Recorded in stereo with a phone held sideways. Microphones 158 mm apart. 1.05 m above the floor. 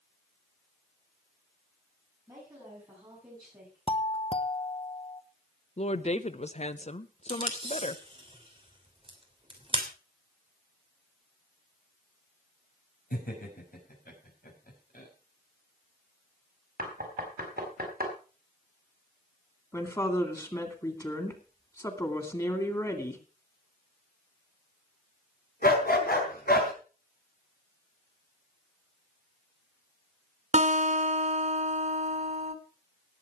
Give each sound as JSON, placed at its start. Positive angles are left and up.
{"t": 2.3, "sound": "a woman speaking", "side_deg": -25, "distance_m": 7.5}
{"t": 3.9, "sound": "a doorbell", "side_deg": 35, "distance_m": 1.3}
{"t": 5.8, "sound": "a woman speaking", "side_deg": 45, "distance_m": 0.8}
{"t": 7.3, "sound": "tape being pulled", "side_deg": -35, "distance_m": 3.0}
{"t": 13.1, "sound": "laughter", "side_deg": 70, "distance_m": 5.5}
{"t": 16.8, "sound": "knocking", "side_deg": -70, "distance_m": 4.5}
{"t": 19.7, "sound": "a woman speaking", "side_deg": 20, "distance_m": 2.5}
{"t": 25.6, "sound": "a dog barking", "side_deg": 70, "distance_m": 4.5}
{"t": 30.5, "sound": "a guitar", "side_deg": -50, "distance_m": 1.7}